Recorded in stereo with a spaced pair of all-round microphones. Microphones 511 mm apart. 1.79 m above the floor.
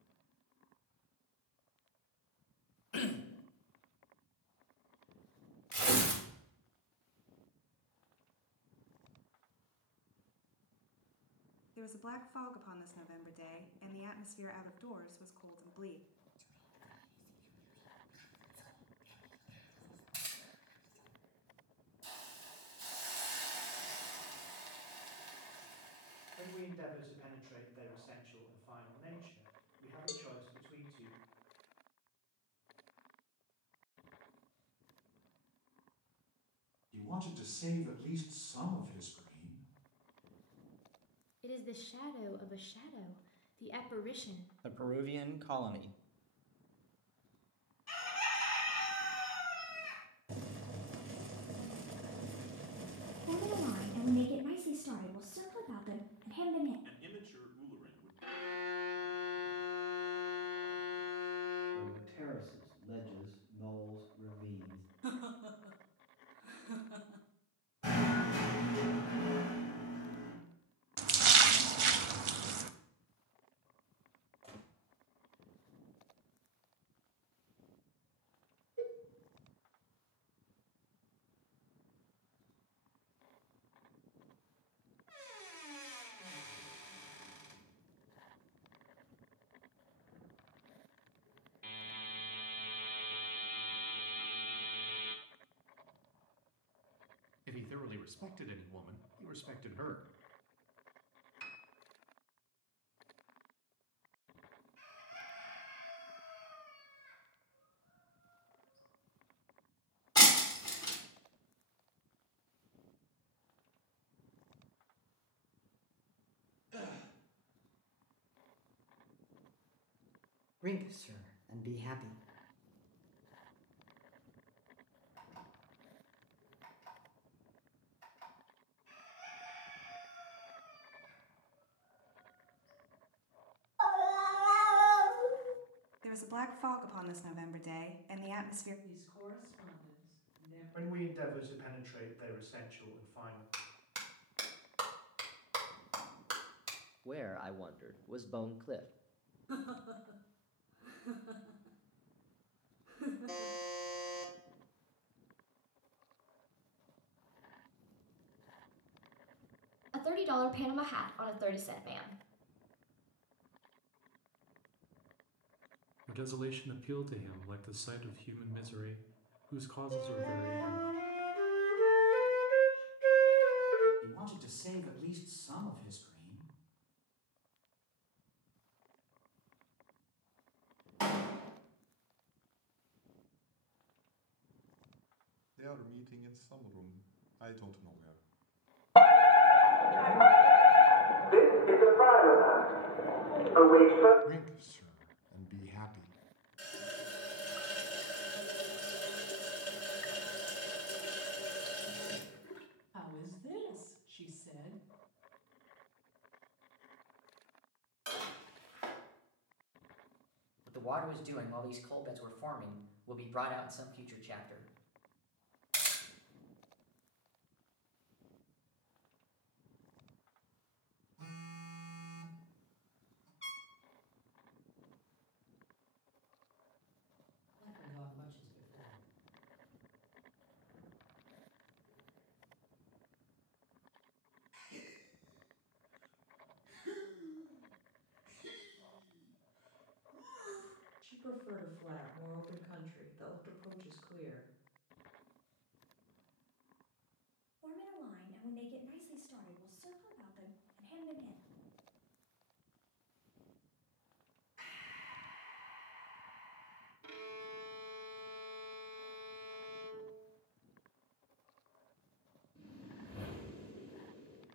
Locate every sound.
2.9 s throat clearing: 55° left (ahead or behind), 0.7 m
5.7 s tearing paper: 65° right (ahead or behind), 1.6 m
11.8 s a woman speaking: 30° left (ahead or behind), 0.7 m
16.4 s whispering: 40° right (ahead or behind), 1.6 m
20.1 s a camera shutter: 75° right (ahead or behind), 2.5 m
22.0 s a hiss: 60° right (ahead or behind), 1.2 m
26.4 s a man speaking: 80° right, 3 m
30.1 s a cowbell: 90° left, 0.6 m
36.9 s a woman speaking: 65° right (ahead or behind), 4 m
41.4 s a woman speaking: 20° left (ahead or behind), 0.6 m
44.6 s a man speaking: 65° right (ahead or behind), 0.6 m
47.9 s a bird: 30° left (ahead or behind), 1.0 m
50.3 s boiling: 25° right (ahead or behind), 0.8 m
53.3 s a woman speaking: 25° right (ahead or behind), 0.8 m
56.8 s a man speaking: 75° right (ahead or behind), 2.5 m
58.2 s a violin: 50° right (ahead or behind), 3 m
61.7 s a man speaking: 70° right (ahead or behind), 3.5 m
65.0 s laughter: 45° right (ahead or behind), 1.0 m
67.8 s knocking: 60° right (ahead or behind), 3.5 m
71.0 s a splash: 65° right (ahead or behind), 0.6 m
74.4 s a gunshot: 10° right (ahead or behind), 1.0 m
78.8 s a cowbell: 60° right (ahead or behind), 1.3 m
85.1 s a squeak: 35° right (ahead or behind), 1.6 m
91.6 s a buzzer: 15° right (ahead or behind), 0.9 m
97.5 s a man speaking: 40° right (ahead or behind), 0.9 m
101.4 s a piano: 40° left (ahead or behind), 1.3 m
104.8 s a bird: 30° right (ahead or behind), 1.5 m
110.2 s breaking glass: 5° left (ahead or behind), 1.8 m
116.7 s a gasp: 75° right (ahead or behind), 2.5 m
120.6 s a man speaking: 20° right (ahead or behind), 1.4 m
125.2 s an alarm clock: 65° right (ahead or behind), 4 m
128.9 s a bird: 50° right (ahead or behind), 2.5 m
133.8 s a scream: 65° right (ahead or behind), 1.4 m
136.0 s a woman speaking: 40° right (ahead or behind), 0.8 m
138.8 s a woman speaking: 65° right (ahead or behind), 3 m
140.7 s a man speaking: 70° right (ahead or behind), 3.5 m
143.5 s a clap: 70° right (ahead or behind), 1.7 m
147.1 s a man speaking: centre (ahead or behind), 0.6 m
149.5 s laughter: 30° right (ahead or behind), 0.7 m
153.3 s a buzzer: 15° right (ahead or behind), 1.4 m
159.9 s a woman speaking: 25° right (ahead or behind), 1.0 m
166.1 s a man speaking: 30° right (ahead or behind), 0.8 m
169.9 s a flute: 55° right (ahead or behind), 3.5 m
174.0 s a woman speaking: 75° right (ahead or behind), 4 m
181.0 s a door slam: 40° right (ahead or behind), 1.3 m
185.6 s a man speaking: 55° right (ahead or behind), 0.8 m
188.9 s a fire alarm: 10° left (ahead or behind), 0.8 m
194.2 s a man speaking: 40° left (ahead or behind), 0.6 m
196.6 s a running tap: 25° left (ahead or behind), 1.1 m
202.9 s a woman speaking: 45° right (ahead or behind), 2 m
208.1 s dishes clattering: 60° right (ahead or behind), 2.5 m
210.7 s a man speaking: 75° right (ahead or behind), 2 m
215.7 s a camera shutter: 35° right (ahead or behind), 2.0 m
221.2 s a phone buzzing: 35° right (ahead or behind), 1.2 m
223.4 s a trumpet: 20° left (ahead or behind), 1.2 m
227.6 s a man speaking: 35° right (ahead or behind), 3.5 m
234.5 s a gasp: 50° right (ahead or behind), 3.5 m
241.0 s a woman speaking: 85° right, 2.0 m
247.6 s a woman speaking: 75° right (ahead or behind), 2.5 m
254.6 s breathing: 15° right (ahead or behind), 1.7 m
257.0 s a violin: 35° right (ahead or behind), 0.6 m
262.6 s a whoosh: 10° left (ahead or behind), 1.6 m